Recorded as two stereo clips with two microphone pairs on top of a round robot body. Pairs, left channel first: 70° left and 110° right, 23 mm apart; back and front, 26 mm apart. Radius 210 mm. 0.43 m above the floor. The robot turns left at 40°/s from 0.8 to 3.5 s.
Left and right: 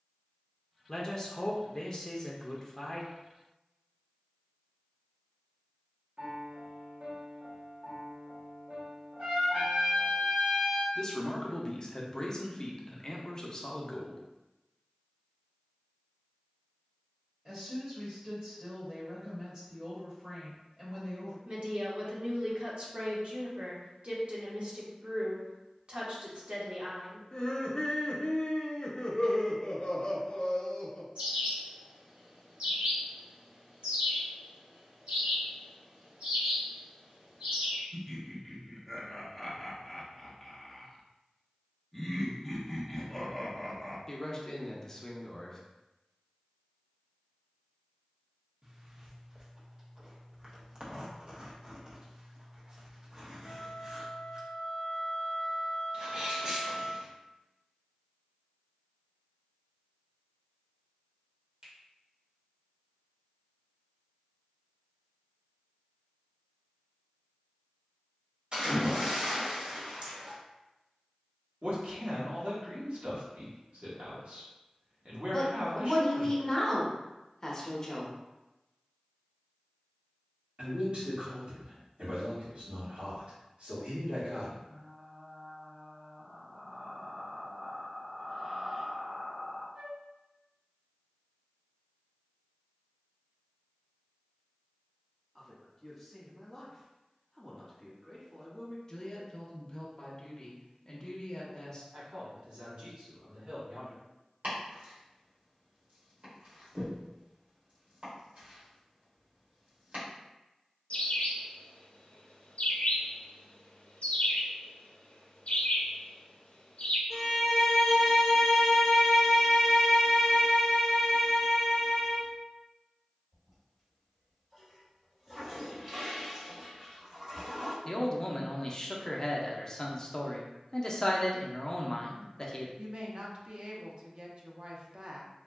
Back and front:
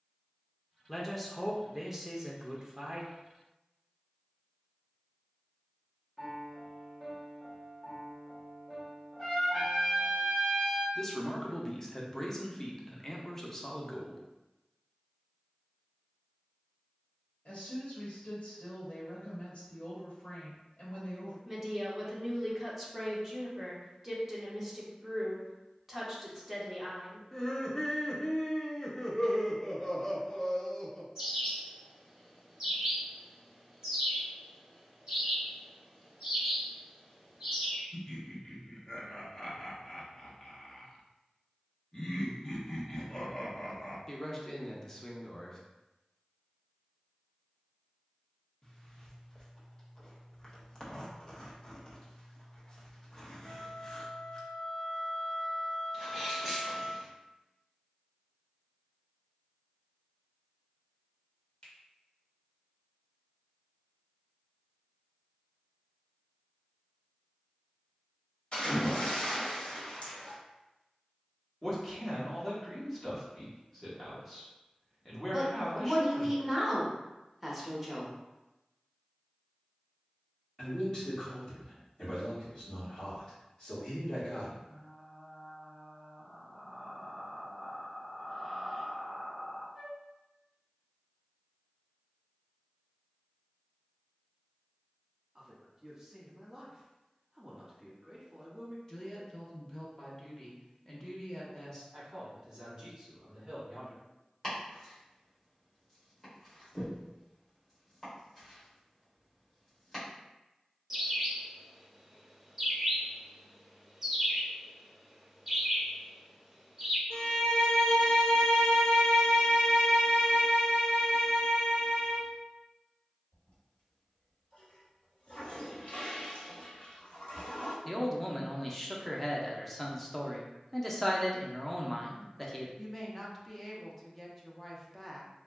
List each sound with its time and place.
0.9 s a man speaking: 95° left, 0.7 m; by 3.1 s 10° left, 0.7 m
6.2 s a piano: 105° right, 1.1 m
9.2 s a trumpet: 105° right, 1.9 m
10.9 s a man speaking: 115° left, 0.8 m
17.4 s a woman speaking: 160° right, 1.4 m
21.4 s a woman speaking: 80° right, 1.2 m
27.3 s laughter: 110° left, 1.0 m
31.1 s a bird: 70° right, 1.6 m
37.9 s laughter: 155° left, 1.1 m
44.1 s a man speaking: 125° left, 1.0 m
48.6 s a zipper: 130° right, 1.1 m
53.4 s a flute: 70° left, 0.5 m
55.9 s a sneeze: 80° right, 1.6 m
61.6 s a finger snap: 145° right, 1.5 m
68.5 s a splash: 140° right, 1.6 m
71.6 s a man speaking: 95° right, 1.4 m
75.3 s a woman speaking: 85° left, 1.1 m
80.6 s a man speaking: 110° right, 1.6 m
84.6 s frying: 75° right, 1.6 m
89.8 s a flute: 85° right, 2.0 m
95.3 s a man speaking: 20° left, 1.4 m
98.9 s a woman speaking: 125° left, 1.1 m
101.9 s a man speaking: 65° right, 1.9 m
104.4 s chopping: 105° right, 1.9 m
110.9 s a bird: 80° left, 0.8 m
117.1 s a violin: 175° left, 1.6 m
123.3 s a toilet flushing: 175° right, 1.7 m
127.8 s a man speaking: 110° left, 0.8 m
132.8 s a woman speaking: 100° right, 0.9 m